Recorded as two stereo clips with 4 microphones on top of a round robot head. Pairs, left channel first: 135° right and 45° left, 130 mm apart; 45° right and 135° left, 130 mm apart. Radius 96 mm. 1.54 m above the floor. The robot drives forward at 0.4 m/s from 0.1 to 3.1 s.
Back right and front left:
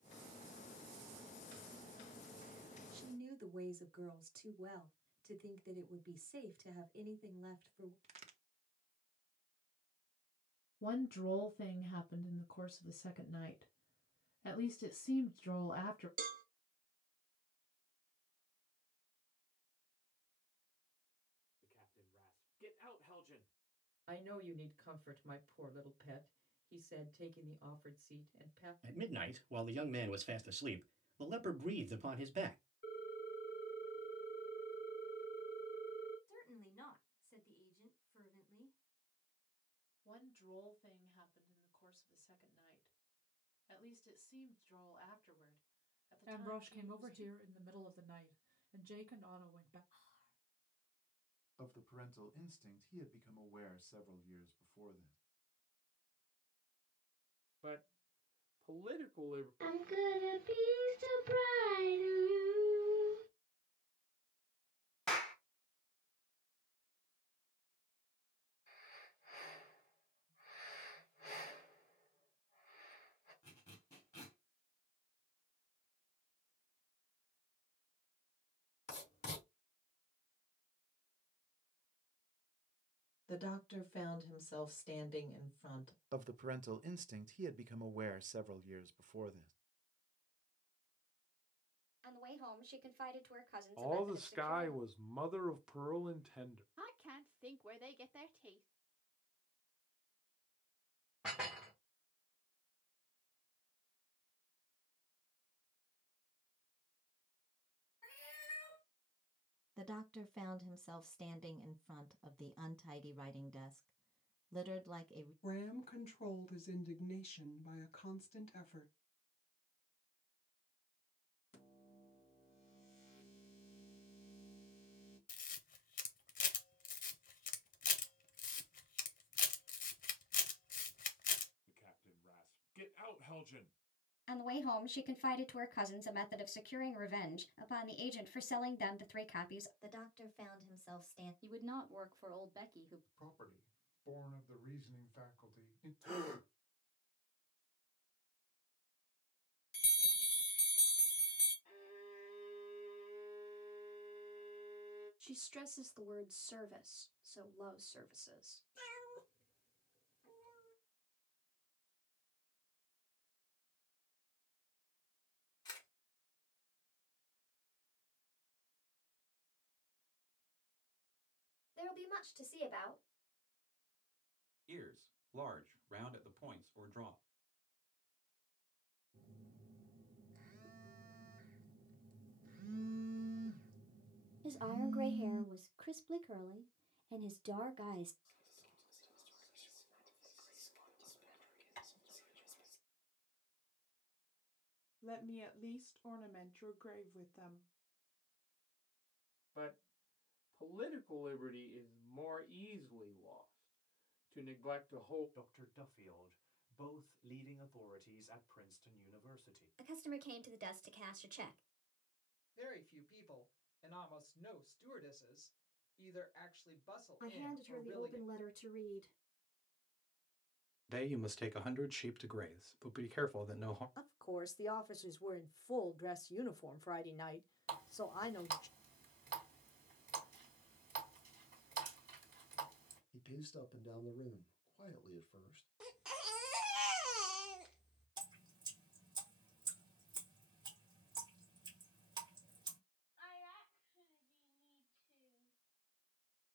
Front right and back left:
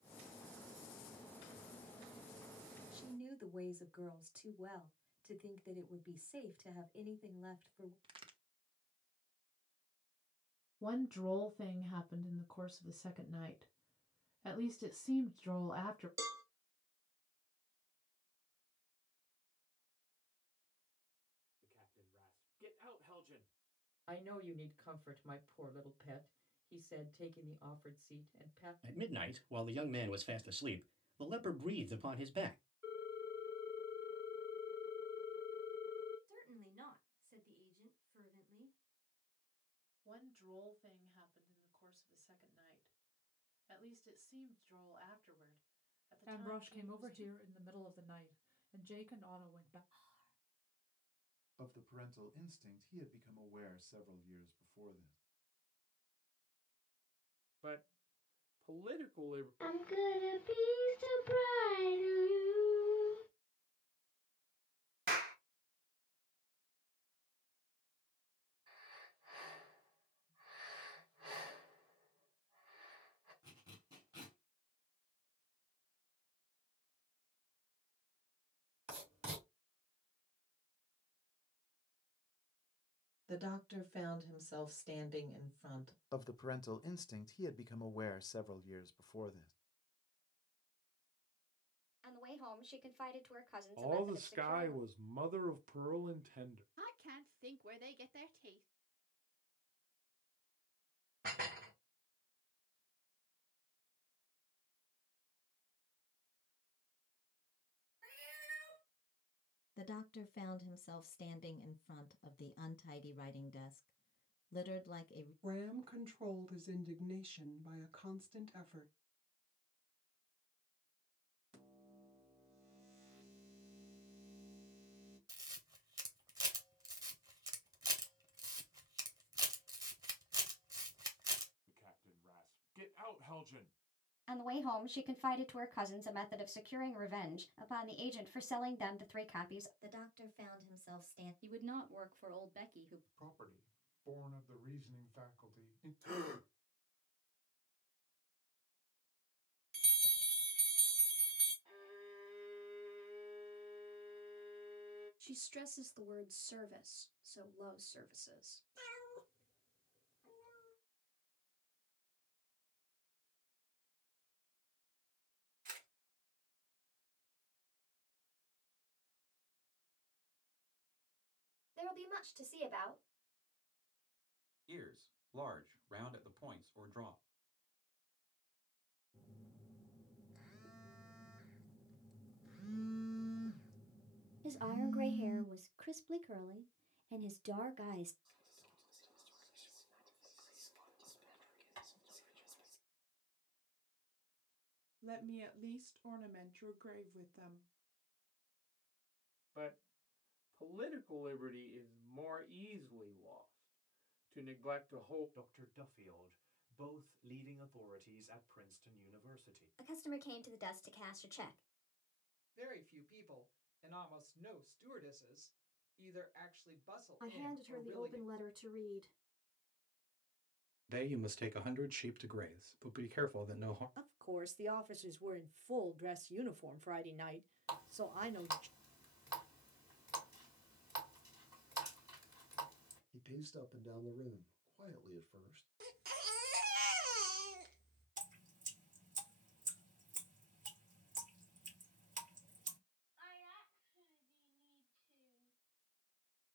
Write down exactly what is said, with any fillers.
She knew the ways of girls too well to think that it would be safe to have anything left for... One droll thing happened in the course of the second night. At least it seemed droll after... The captain rasped, "Get out, Helgen!" "I know you need comfort, my poor little pet," he said, taking the offered seat and pat... At midnight, while the young man was fast asleep, the leper breathed upon his back. "Certainly not," said the agent fervently. One droll thing happened in the course of the second night. At least it seemed droll afterward. At the Ambrosch time, came over here in the middle of the night, and Jake and Otto went back. Of the parental instinct he had become aware several years before then. But political liber- I'm gonna be so bright. The doctor found himself standing in front of the parental instinct he had become aware several years before this. On the way home, she confided to her cousins. All the sky was mother of pearl and tender. I can't think where they get their teeth. The doctor found himself standing in front of the untidy writing desk, littered like a... Ram controlled his indignation by a constant effort. The captain rasped, "Get out, Helgen!" On the way home, she confided to her cousins a method of securing revenge upon the agent for selling them the three copies. The doctor found himself stand. He would not work for old Becky, who... Property, born of the reasoning faculty. In- She stresses the word service, so loves services. There will be much to see about. Ears, large, round at the points or drop. His iron gray hair was crisply curly, and his dark eyes... Let me at least ornament your grave with them. But political liberty is more easily lost. To neglect a whole... Doctor Duffield, both leading authorities at Princeton University. A customer came to the desk to cash a check. Very few people, and almost no stewardesses, either actually bustle I in handed her the really open letter to read. Today you must take a hundred sheep to graze, but be careful that no harm... Of course, the officers were in full dress uniform Friday night, so I know... He paced up and down the room, quietly at first. I actually need to.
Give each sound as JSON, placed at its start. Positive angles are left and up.
{"t": 2.9, "sound": "a woman speaking", "azimuth_deg": 50, "distance_m": 1.6}
{"t": 8.0, "sound": "a crack", "azimuth_deg": 85, "distance_m": 0.8}
{"t": 10.8, "sound": "a woman speaking", "azimuth_deg": -140, "distance_m": 0.7}
{"t": 16.2, "sound": "a cowbell", "azimuth_deg": 65, "distance_m": 1.0}
{"t": 21.6, "sound": "a man speaking", "azimuth_deg": -170, "distance_m": 3.5}
{"t": 24.1, "sound": "a woman speaking", "azimuth_deg": 55, "distance_m": 1.3}
{"t": 28.8, "sound": "a man speaking", "azimuth_deg": 85, "distance_m": 1.1}
{"t": 32.8, "sound": "a ringtone", "azimuth_deg": -150, "distance_m": 1.0}
{"t": 36.3, "sound": "a woman speaking", "azimuth_deg": 155, "distance_m": 2.0}
{"t": 40.0, "sound": "a woman speaking", "azimuth_deg": 180, "distance_m": 3.0}
{"t": 46.3, "sound": "a woman speaking", "azimuth_deg": 60, "distance_m": 1.0}
{"t": 49.9, "sound": "whispering", "azimuth_deg": -175, "distance_m": 3.5}
{"t": 51.6, "sound": "a man speaking", "azimuth_deg": 150, "distance_m": 2.0}
{"t": 57.6, "sound": "a man speaking", "azimuth_deg": 95, "distance_m": 0.5}
{"t": 59.6, "sound": "singing", "azimuth_deg": 35, "distance_m": 0.6}
{"t": 65.1, "sound": "a clap", "azimuth_deg": 140, "distance_m": 0.8}
{"t": 68.7, "sound": "breathing", "azimuth_deg": -175, "distance_m": 2.5}
{"t": 73.4, "sound": "a zipper", "azimuth_deg": 175, "distance_m": 1.1}
{"t": 78.9, "sound": "writing", "azimuth_deg": 180, "distance_m": 3.5}
{"t": 83.3, "sound": "a woman speaking", "azimuth_deg": 175, "distance_m": 3.0}
{"t": 86.1, "sound": "a man speaking", "azimuth_deg": 15, "distance_m": 0.6}
{"t": 92.0, "sound": "a woman speaking", "azimuth_deg": 50, "distance_m": 1.4}
{"t": 93.8, "sound": "a man speaking", "azimuth_deg": 130, "distance_m": 0.5}
{"t": 96.8, "sound": "a woman speaking", "azimuth_deg": 125, "distance_m": 0.5}
{"t": 101.2, "sound": "dishes clattering", "azimuth_deg": 130, "distance_m": 0.9}
{"t": 108.0, "sound": "a cat meowing", "azimuth_deg": 155, "distance_m": 2.5}
{"t": 109.8, "sound": "a woman speaking", "azimuth_deg": -25, "distance_m": 0.6}
{"t": 115.4, "sound": "a woman speaking", "azimuth_deg": -175, "distance_m": 1.6}
{"t": 121.5, "sound": "a microwave", "azimuth_deg": -175, "distance_m": 3.0}
{"t": 125.3, "sound": "a camera shutter", "azimuth_deg": -160, "distance_m": 0.6}
{"t": 131.7, "sound": "a man speaking", "azimuth_deg": -160, "distance_m": 1.2}
{"t": 134.3, "sound": "a woman speaking", "azimuth_deg": -145, "distance_m": 0.7}
{"t": 139.8, "sound": "a woman speaking", "azimuth_deg": 140, "distance_m": 1.5}
{"t": 141.4, "sound": "a woman speaking", "azimuth_deg": 110, "distance_m": 0.9}
{"t": 143.2, "sound": "a man speaking", "azimuth_deg": 175, "distance_m": 3.0}
{"t": 146.0, "sound": "a gasp", "azimuth_deg": 135, "distance_m": 1.5}
{"t": 149.7, "sound": "a bell", "azimuth_deg": 175, "distance_m": 2.5}
{"t": 151.7, "sound": "a violin", "azimuth_deg": -175, "distance_m": 1.9}
{"t": 155.2, "sound": "a woman speaking", "azimuth_deg": 130, "distance_m": 1.2}
{"t": 158.8, "sound": "a cat meowing", "azimuth_deg": -165, "distance_m": 3.5}
{"t": 165.7, "sound": "a camera shutter", "azimuth_deg": 160, "distance_m": 1.2}
{"t": 171.8, "sound": "a woman speaking", "azimuth_deg": 170, "distance_m": 2.5}
{"t": 174.7, "sound": "a man speaking", "azimuth_deg": 75, "distance_m": 1.4}
{"t": 179.1, "sound": "a phone buzzing", "azimuth_deg": 45, "distance_m": 0.9}
{"t": 184.4, "sound": "a woman speaking", "azimuth_deg": 100, "distance_m": 0.6}
{"t": 188.2, "sound": "whispering", "azimuth_deg": -170, "distance_m": 1.7}
{"t": 191.8, "sound": "tapping", "azimuth_deg": -170, "distance_m": 3.5}
{"t": 195.0, "sound": "a woman speaking", "azimuth_deg": 145, "distance_m": 0.6}
{"t": 199.6, "sound": "a man speaking", "azimuth_deg": 170, "distance_m": 3.0}
{"t": 205.3, "sound": "a man speaking", "azimuth_deg": 165, "distance_m": 1.6}
{"t": 209.8, "sound": "a woman speaking", "azimuth_deg": 20, "distance_m": 1.1}
{"t": 212.6, "sound": "a woman speaking", "azimuth_deg": 165, "distance_m": 1.6}
{"t": 217.2, "sound": "a woman speaking", "azimuth_deg": -170, "distance_m": 2.0}
{"t": 220.9, "sound": "a man speaking", "azimuth_deg": 135, "distance_m": 0.8}
{"t": 224.0, "sound": "a woman speaking", "azimuth_deg": 165, "distance_m": 0.7}
{"t": 227.7, "sound": "a running tap", "azimuth_deg": 70, "distance_m": 1.7}
{"t": 233.1, "sound": "a man speaking", "azimuth_deg": 175, "distance_m": 1.1}
{"t": 235.8, "sound": "a baby crying", "azimuth_deg": 130, "distance_m": 0.6}
{"t": 238.2, "sound": "dripping", "azimuth_deg": 110, "distance_m": 1.2}
{"t": 243.2, "sound": "a child speaking", "azimuth_deg": 175, "distance_m": 2.5}